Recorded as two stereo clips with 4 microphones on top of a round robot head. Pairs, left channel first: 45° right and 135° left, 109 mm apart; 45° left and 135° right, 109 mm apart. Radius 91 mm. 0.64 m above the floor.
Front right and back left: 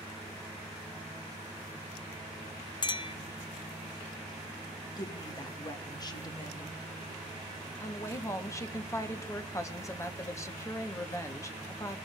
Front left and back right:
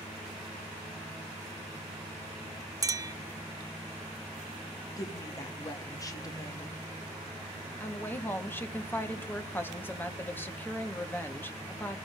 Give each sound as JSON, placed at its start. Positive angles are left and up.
{"t": 2.8, "sound": "a clink", "azimuth_deg": -80, "distance_m": 0.6}
{"t": 5.0, "sound": "a woman speaking", "azimuth_deg": -5, "distance_m": 1.2}
{"t": 7.8, "sound": "a woman speaking", "azimuth_deg": -10, "distance_m": 1.1}